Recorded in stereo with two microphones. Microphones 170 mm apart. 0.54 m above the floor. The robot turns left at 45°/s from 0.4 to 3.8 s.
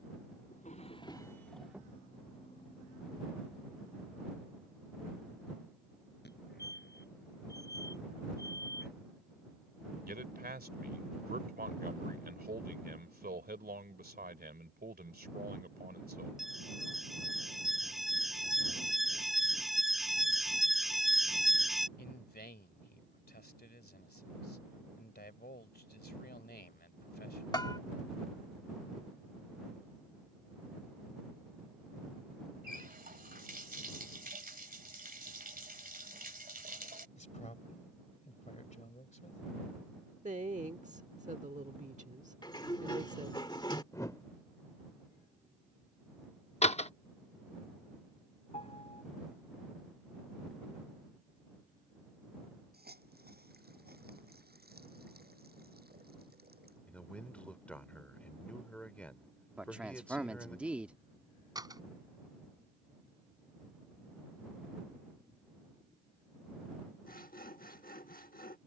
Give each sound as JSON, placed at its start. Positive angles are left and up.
{"t": 0.5, "sound": "a drawer", "azimuth_deg": 50}
{"t": 6.2, "sound": "a fire alarm", "side_deg": 80}
{"t": 10.1, "sound": "a man speaking", "side_deg": -65}
{"t": 16.4, "sound": "an alarm", "side_deg": -5}
{"t": 22.0, "sound": "a man speaking", "side_deg": 70}
{"t": 27.5, "sound": "a bell", "side_deg": 25}
{"t": 32.6, "sound": "a running tap", "side_deg": -60}
{"t": 37.2, "sound": "a man speaking", "side_deg": 45}
{"t": 40.2, "sound": "a woman speaking", "side_deg": -45}
{"t": 42.4, "sound": "a sliding door", "side_deg": 25}
{"t": 43.9, "sound": "a whoosh", "side_deg": 20}
{"t": 46.6, "sound": "a door slam", "side_deg": 40}
{"t": 48.5, "sound": "a piano", "side_deg": 35}
{"t": 52.7, "sound": "a hiss", "side_deg": -70}
{"t": 56.9, "sound": "a man speaking", "side_deg": 10}
{"t": 59.6, "sound": "a man speaking", "side_deg": -5}
{"t": 61.5, "sound": "a door slam", "side_deg": -20}
{"t": 67.0, "sound": "sawing", "side_deg": 60}